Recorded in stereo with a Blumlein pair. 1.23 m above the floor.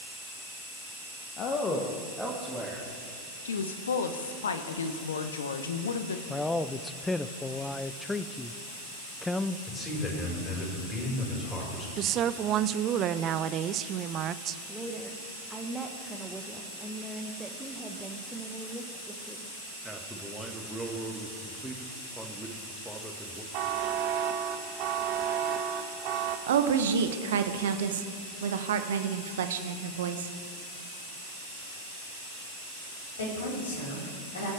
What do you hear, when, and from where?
1.4 s a man speaking: 35° left, 1.0 m; by 2.9 s straight ahead, 3 m
3.5 s a woman speaking: 65° left, 0.9 m
6.3 s a man speaking: 10° left, 0.5 m
9.7 s a man speaking: 20° left, 4.5 m
12.0 s a woman speaking: 35° right, 0.5 m
14.7 s a woman speaking: 10° right, 1.2 m
19.9 s a man speaking: 5° right, 1.6 m
23.5 s a buzzer: 40° right, 1.0 m
26.5 s a woman speaking: 60° right, 0.9 m
33.2 s a woman speaking: 65° left, 4.5 m